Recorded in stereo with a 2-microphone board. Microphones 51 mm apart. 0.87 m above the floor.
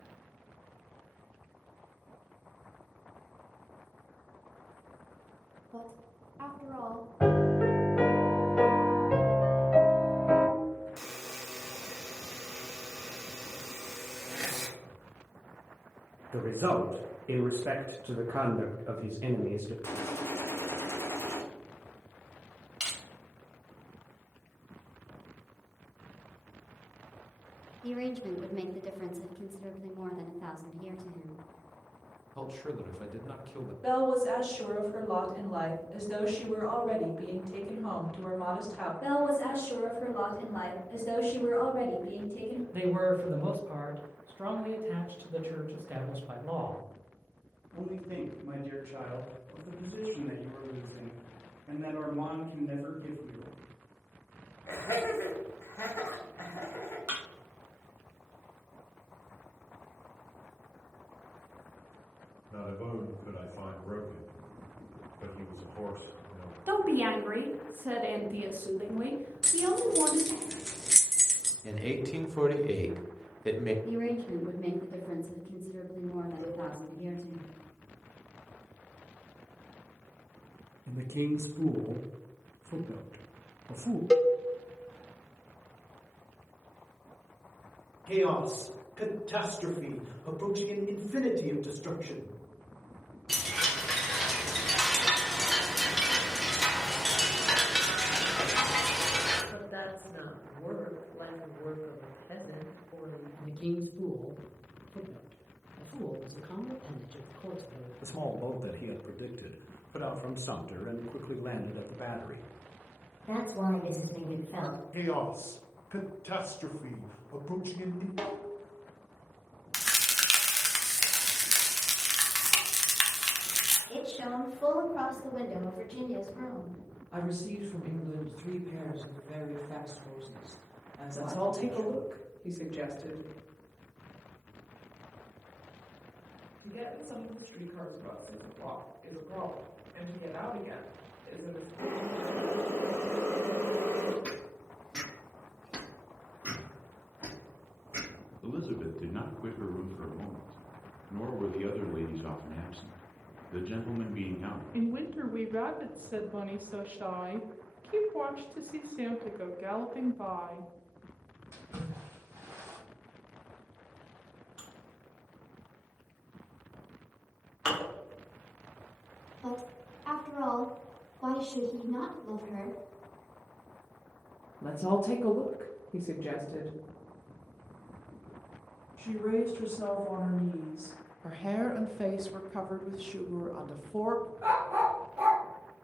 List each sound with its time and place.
5.7 s a woman speaking: 50° right (ahead or behind), 0.6 m
7.2 s a piano: 20° left (ahead or behind), 0.9 m
11.0 s a buzzer: 5° left (ahead or behind), 1.3 m
16.3 s a man speaking: 50° right (ahead or behind), 0.5 m
19.8 s a gunshot: 60° left (ahead or behind), 0.5 m
22.8 s crushing: 15° right (ahead or behind), 2 m
27.8 s a woman speaking: 5° left (ahead or behind), 0.7 m
32.4 s a man speaking: centre (ahead or behind), 0.6 m
33.8 s a woman speaking: centre (ahead or behind), 1.9 m
39.0 s a woman speaking: 50° left (ahead or behind), 1.6 m
42.7 s a man speaking: 45° right (ahead or behind), 0.9 m
47.7 s a man speaking: 60° right (ahead or behind), 1.1 m
54.7 s laughter: 60° left (ahead or behind), 1.4 m
57.1 s a thud: 40° right (ahead or behind), 1.9 m
62.5 s a man speaking: 70° left (ahead or behind), 2 m
66.7 s a woman speaking: 40° right (ahead or behind), 0.9 m
69.4 s keys jangling: 10° left (ahead or behind), 0.9 m
71.6 s a man speaking: 5° right (ahead or behind), 0.7 m
73.8 s a woman speaking: 45° left (ahead or behind), 1.2 m
76.4 s a cowbell: 80° left, 1.3 m
80.9 s a man speaking: 55° right (ahead or behind), 0.7 m
84.1 s a cowbell: 5° right (ahead or behind), 0.6 m
88.1 s a man speaking: 30° left (ahead or behind), 1.6 m
93.3 s a chime: 5° left (ahead or behind), 0.9 m
99.5 s a woman speaking: 50° left (ahead or behind), 0.9 m
103.4 s a man speaking: 20° left (ahead or behind), 0.7 m
108.0 s a man speaking: 60° left (ahead or behind), 0.6 m
113.2 s a woman speaking: 30° left (ahead or behind), 1.0 m
114.9 s a man speaking: 55° left (ahead or behind), 0.7 m
118.2 s a snare drum: 15° right (ahead or behind), 1.1 m
119.7 s a crack: centre (ahead or behind), 0.8 m
123.9 s a woman speaking: 10° left (ahead or behind), 1.8 m
127.1 s a woman speaking: 5° right (ahead or behind), 1.4 m
131.1 s a woman speaking: 10° right (ahead or behind), 1.9 m
136.6 s a woman speaking: 40° right (ahead or behind), 1.7 m
141.8 s boiling: 65° left (ahead or behind), 2 m
144.2 s footsteps: 25° left (ahead or behind), 1.4 m; by 148.1 s 60° right (ahead or behind), 2.0 m
148.4 s a man speaking: 25° left (ahead or behind), 0.6 m
154.7 s a woman speaking: 30° right (ahead or behind), 0.7 m
161.5 s a splash: 75° right (ahead or behind), 1.7 m
164.6 s dishes clattering: 15° right (ahead or behind), 1.4 m
169.4 s a woman speaking: 15° left (ahead or behind), 2 m
174.6 s a woman speaking: 50° left (ahead or behind), 0.5 m
179.0 s a woman speaking: 60° left (ahead or behind), 1.7 m
181.2 s a woman speaking: 5° right (ahead or behind), 0.5 m
184.4 s a dog barking: 55° right (ahead or behind), 1.7 m